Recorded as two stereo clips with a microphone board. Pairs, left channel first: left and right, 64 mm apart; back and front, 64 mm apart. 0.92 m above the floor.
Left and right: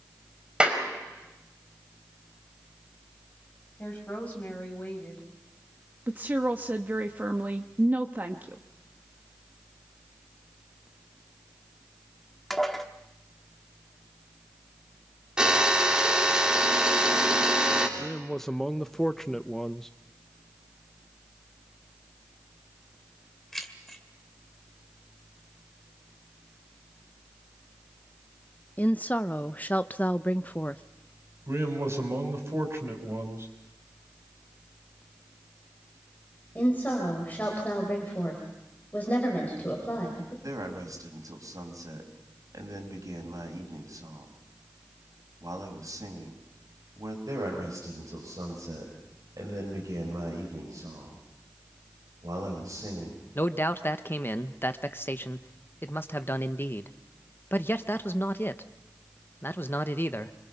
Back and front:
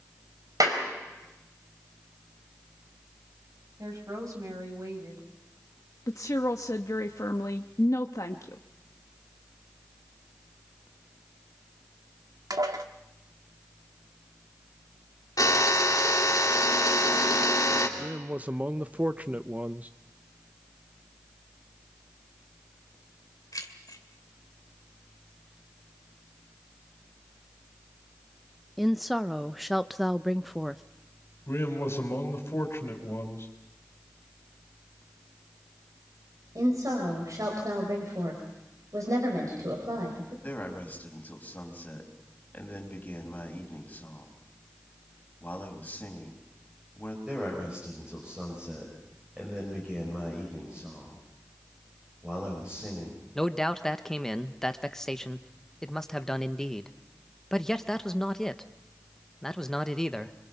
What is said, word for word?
As Rosemary waited, but Cyril said very firmly, "No, thank you." Graham was among the fortunate ones. In sorrow shalt thou bring forth. Graham was among the fortunate ones. In sorrow shalt thou bring forth was never meant to apply. There I rested until sunset, and then began my evening song. While I was singing, when there I rested until sunset, and then began my evening song. While I was singing. No doubt that came in, that vexation, it must have done indeed. But yet that was not it. That was not it either.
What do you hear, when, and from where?
0.6 s a clap: 15° right, 5 m
3.8 s a woman speaking: 25° left, 5.5 m
6.1 s a woman speaking: 150° right, 0.9 m
12.5 s dishes clattering: 5° left, 1.3 m
15.4 s a drill: 165° right, 3 m
18.0 s a man speaking: 10° left, 0.5 m
23.5 s keys jangling: 175° left, 2 m
28.8 s a woman speaking: 90° left, 0.5 m
31.5 s a man speaking: 135° right, 4.5 m
36.5 s a woman speaking: 25° left, 4.5 m
40.4 s a man speaking: 115° right, 5 m
47.3 s a man speaking: 75° right, 5.5 m
53.4 s a man speaking: 105° left, 0.9 m